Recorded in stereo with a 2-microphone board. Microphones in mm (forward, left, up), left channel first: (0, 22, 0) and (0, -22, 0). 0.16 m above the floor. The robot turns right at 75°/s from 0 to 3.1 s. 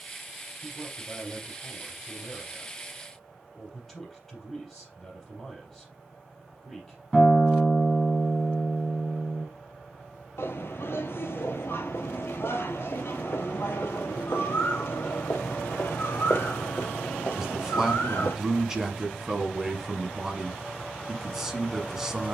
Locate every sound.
0.6 s a man speaking: 15° right, 4.5 m; by 7.0 s 170° left, 4.5 m
7.1 s a guitar: 5° left (ahead or behind), 4.5 m
10.4 s a bird: 70° left (ahead or behind), 0.8 m
17.4 s a man speaking: 10° right (ahead or behind), 1.4 m